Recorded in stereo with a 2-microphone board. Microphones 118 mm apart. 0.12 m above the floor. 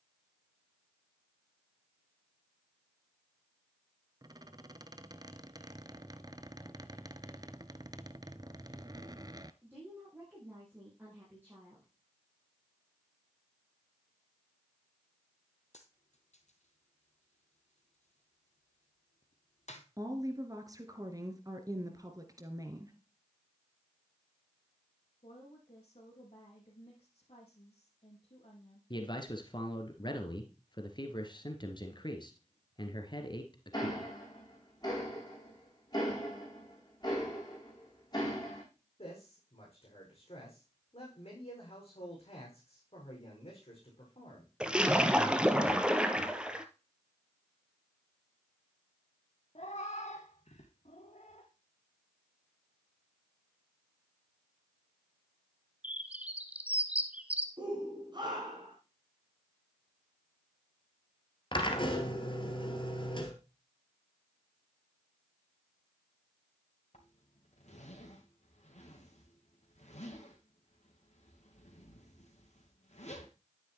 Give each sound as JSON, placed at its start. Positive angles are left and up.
{"t": 4.2, "sound": "a squeak", "side_deg": -35, "distance_m": 0.6}
{"t": 9.6, "sound": "a woman speaking", "side_deg": -15, "distance_m": 6.0}
{"t": 15.7, "sound": "a dropped coin", "side_deg": 75, "distance_m": 1.5}
{"t": 20.0, "sound": "a woman speaking", "side_deg": -30, "distance_m": 1.8}
{"t": 25.2, "sound": "a woman speaking", "side_deg": 50, "distance_m": 5.0}
{"t": 28.9, "sound": "a man speaking", "side_deg": 40, "distance_m": 1.8}
{"t": 33.7, "sound": "ticking", "side_deg": 35, "distance_m": 7.5}
{"t": 39.0, "sound": "a man speaking", "side_deg": 50, "distance_m": 6.0}
{"t": 44.6, "sound": "a splash", "side_deg": -5, "distance_m": 1.0}
{"t": 49.5, "sound": "a cat meowing", "side_deg": 65, "distance_m": 2.0}
{"t": 55.8, "sound": "a bird", "side_deg": -10, "distance_m": 1.2}
{"t": 57.6, "sound": "a shout", "side_deg": -40, "distance_m": 5.0}
{"t": 61.5, "sound": "a drill", "side_deg": 45, "distance_m": 2.0}
{"t": 66.9, "sound": "a zipper", "side_deg": 70, "distance_m": 3.0}